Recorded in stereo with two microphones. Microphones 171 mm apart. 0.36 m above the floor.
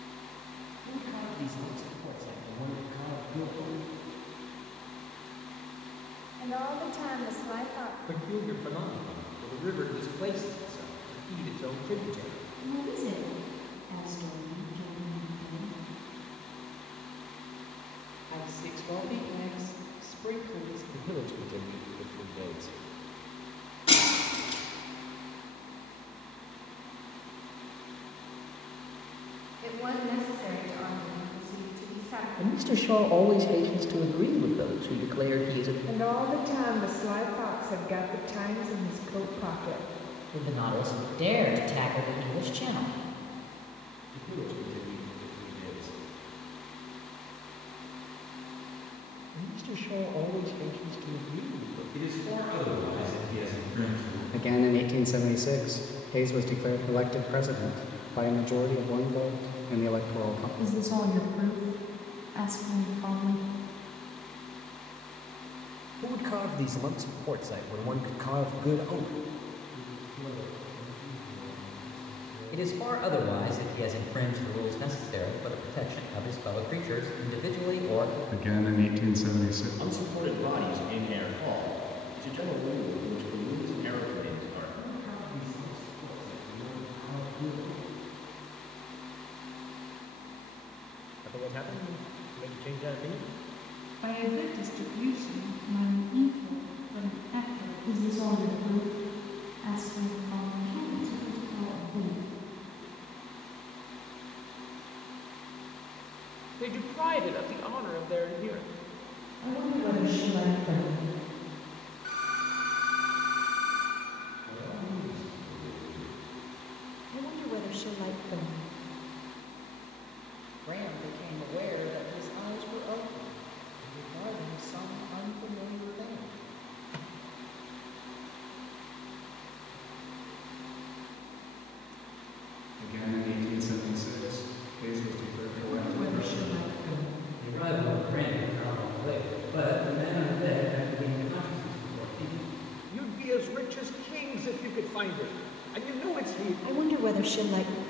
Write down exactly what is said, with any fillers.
What kind of these like supports? Like the one kind of globally And all the time the slide up. peculiar phenomenon where the river displaces itself to feed its own tributary. And what is it? Asked Dorothy, jumping in with him. Have six well-being eggs, sprinkled, the pillage continued for the three days. It was necessary to Arthur to proceed to be sacrificed. And Mister Shaw always hastens to agree with those who declare he is a... And all the time the sly fox had got the Times in his coat pocket. Would the Nautilus dare to tackle the English Channel? The pillage continued for three days. And Mister Shaw always hastens to agree with them. It is far otherwise if he has a friend to... Again in eighteen seventy-six, Hayes was declared elected president by a majority of one vote in the Electoral College. Is this all your proof? Asked Flynn calmly. Who would carve these lumps of quartzite when one could carve good oak? It is close, as usual, Mister Smith. It is far otherwise if he has infringed the rules necessary for the protection of his fellow creatures, individually or... Again in eighteen seventy-six. Unsupported bodies in air fall. It's a general rule in which balloons and aeroplanes are... Who would carve these lumps of quartzite when one could carve good oak? Nothing has happened to make you change that opinion? By a good distribution, mine equal, but an effort. Is this all your proof? Asked Flynn calmly. How concerned to tell a thing? They deprive it of the honor of their adherents. I wonder whether she liked them. By all means, Lord Weir. I wonder whether she'll like them. Graham became aware that his eyes were open and regarding some unfamiliar thing. Again in eighteen seventy-six, Hayes was declared elected president. The arrival of Graham had found all clear, but the man on the bed had regained consciousness before thinking. You'd be as rich as kings if you could find it, and you know it's here. I wonder whether she'll like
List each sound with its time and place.
0.8 s a man speaking: 50° right (ahead or behind), 2.5 m
6.4 s a woman speaking: centre (ahead or behind), 1.9 m
8.1 s a man speaking: 5° left (ahead or behind), 1.5 m
12.6 s a woman speaking: 55° right (ahead or behind), 3 m
18.3 s a woman speaking: 40° left (ahead or behind), 1.1 m
20.9 s a man speaking: 20° right (ahead or behind), 1.1 m
23.9 s breaking glass: 30° left (ahead or behind), 2 m
29.6 s a woman speaking: 15° right (ahead or behind), 1.8 m
32.4 s a man speaking: 20° right (ahead or behind), 1.0 m
35.9 s a woman speaking: 10° right (ahead or behind), 1.2 m
40.3 s a man speaking: 40° right (ahead or behind), 1.8 m
44.1 s a man speaking: 55° right (ahead or behind), 3 m
49.3 s a man speaking: 40° right (ahead or behind), 1.1 m
51.9 s a man speaking: 60° right (ahead or behind), 4 m
54.3 s a man speaking: 25° left (ahead or behind), 0.8 m
60.6 s a woman speaking: 15° right (ahead or behind), 2.5 m
66.0 s a man speaking: 20° right (ahead or behind), 1.1 m
69.7 s a man speaking: 30° right (ahead or behind), 2.5 m
72.5 s a man speaking: 20° left (ahead or behind), 1.2 m
78.3 s a man speaking: 5° right (ahead or behind), 2 m
79.8 s a man speaking: 55° right (ahead or behind), 2 m
84.8 s a man speaking: 25° right (ahead or behind), 2.5 m
91.2 s a man speaking: 5° left (ahead or behind), 0.8 m
94.0 s a woman speaking: 45° right (ahead or behind), 2 m
97.9 s a woman speaking: centre (ahead or behind), 2.5 m
100.6 s a woman speaking: 25° right (ahead or behind), 3.5 m
106.6 s a woman speaking: 5° left (ahead or behind), 0.9 m
109.4 s a woman speaking: 25° right (ahead or behind), 2 m
112.0 s a phone ringing: 55° right (ahead or behind), 3.5 m
114.5 s a man speaking: 80° right, 4.5 m
117.1 s a woman speaking: 30° left (ahead or behind), 1.0 m
120.7 s a woman speaking: 40° right (ahead or behind), 1.4 m
126.9 s a microwave: 10° right (ahead or behind), 0.7 m
132.8 s a man speaking: 65° right (ahead or behind), 3.5 m
135.6 s a woman speaking: 10° right (ahead or behind), 3.5 m
137.4 s a man speaking: 60° right (ahead or behind), 4.5 m
142.9 s a man speaking: 10° left (ahead or behind), 0.8 m
146.6 s a woman speaking: 35° right (ahead or behind), 1.0 m